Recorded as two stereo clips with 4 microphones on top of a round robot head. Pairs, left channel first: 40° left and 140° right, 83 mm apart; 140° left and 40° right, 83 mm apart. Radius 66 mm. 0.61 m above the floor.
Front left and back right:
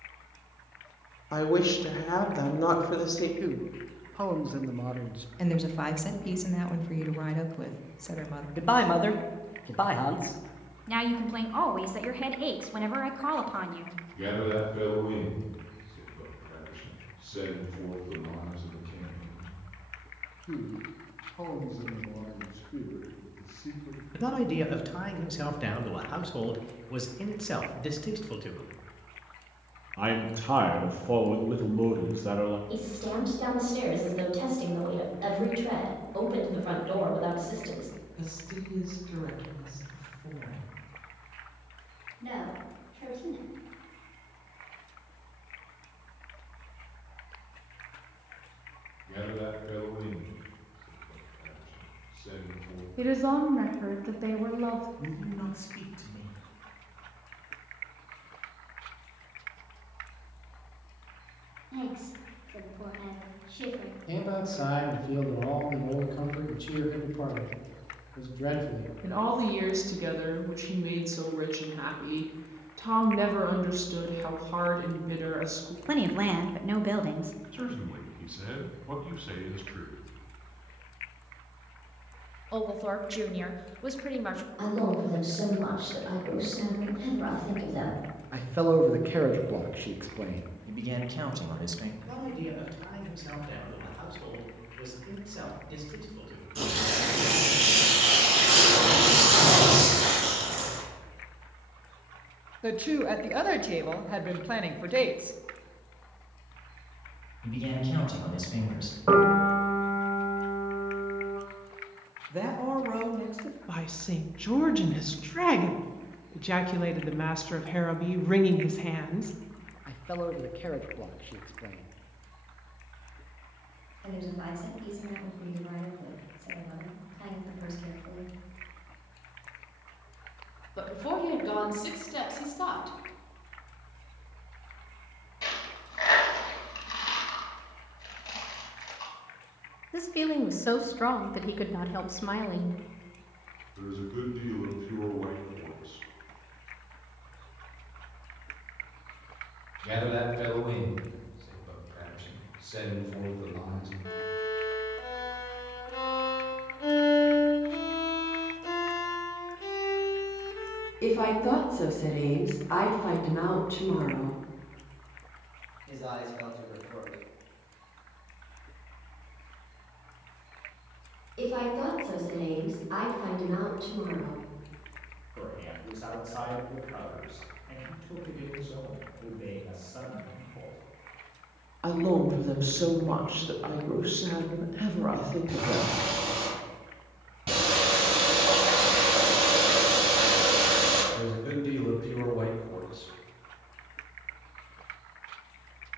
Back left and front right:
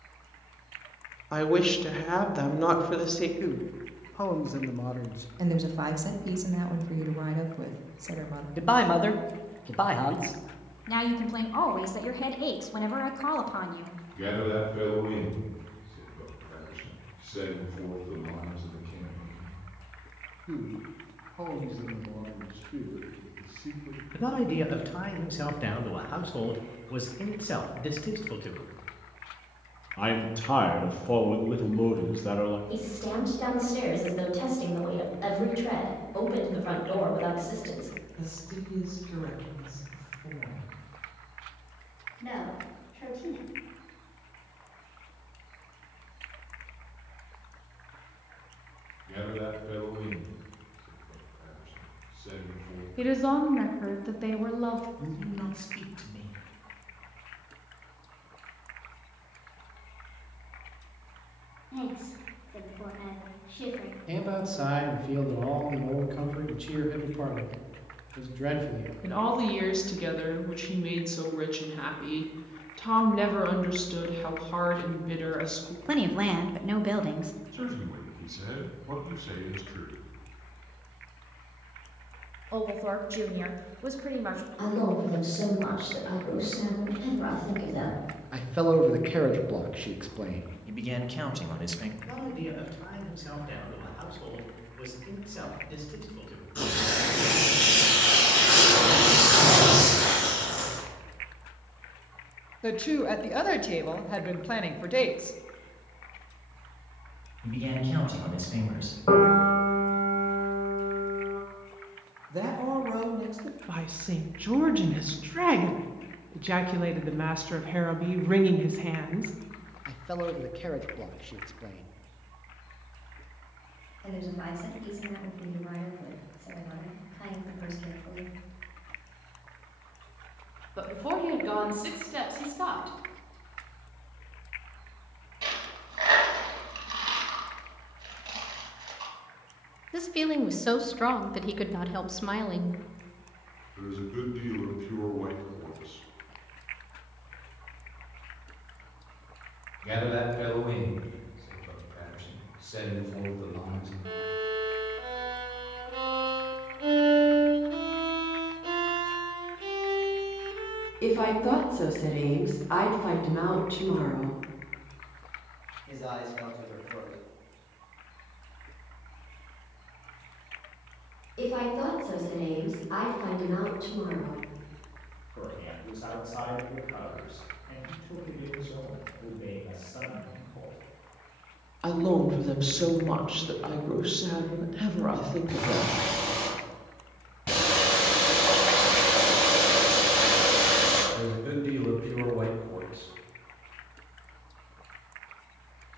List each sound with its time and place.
1.3 s a woman speaking: 55° left, 0.8 m
3.4 s a man speaking: 165° left, 0.6 m
5.4 s a woman speaking: 40° right, 0.8 m
8.6 s a man speaking: 85° left, 0.8 m
10.9 s a woman speaking: 155° left, 0.7 m
14.1 s a man speaking: 150° right, 3.5 m
20.5 s a man speaking: 15° left, 1.0 m
24.1 s a man speaking: 115° left, 0.7 m
30.0 s a man speaking: 170° right, 0.6 m
32.7 s a woman speaking: 165° right, 3 m
38.2 s a woman speaking: 160° right, 2 m
42.2 s a woman speaking: 150° right, 3 m
49.1 s a man speaking: 45° left, 1.8 m
53.0 s a woman speaking: 140° right, 0.7 m
55.0 s a man speaking: 65° left, 1.4 m
61.7 s a woman speaking: 155° right, 2 m
64.1 s a man speaking: 35° left, 1.5 m
69.0 s a woman speaking: 145° right, 0.9 m
75.8 s a woman speaking: 105° right, 0.6 m
77.5 s a man speaking: 70° right, 1.5 m
82.5 s a woman speaking: 50° right, 0.9 m
84.6 s a man speaking: 175° right, 3 m
88.3 s a man speaking: 105° right, 0.7 m
90.7 s a man speaking: 130° right, 0.8 m
92.0 s a man speaking: 150° right, 2.5 m
96.5 s tearing paper: 150° right, 3 m
102.6 s a woman speaking: 175° right, 0.6 m
107.4 s a man speaking: 20° left, 2.5 m
109.1 s a piano: 170° left, 1.3 m
112.3 s a man speaking: 75° right, 0.8 m
113.7 s a woman speaking: 10° right, 0.6 m
119.9 s a man speaking: 65° left, 0.5 m
124.0 s a woman speaking: 155° right, 3 m
130.8 s a woman speaking: 25° left, 1.4 m
135.4 s a dropped coin: straight ahead, 1.0 m
139.9 s a woman speaking: 60° left, 0.6 m
143.8 s a man speaking: 135° right, 2.5 m
149.8 s a man speaking: 175° right, 3 m
154.1 s a violin: 5° right, 0.5 m
161.0 s a woman speaking: 85° left, 1.2 m
165.9 s a man speaking: 175° right, 3.5 m
171.4 s a woman speaking: 175° right, 3 m
175.4 s a man speaking: 135° left, 1.7 m
181.8 s a man speaking: 115° right, 1.2 m
185.5 s a running tap: 150° right, 3 m
191.1 s a man speaking: 20° left, 2.5 m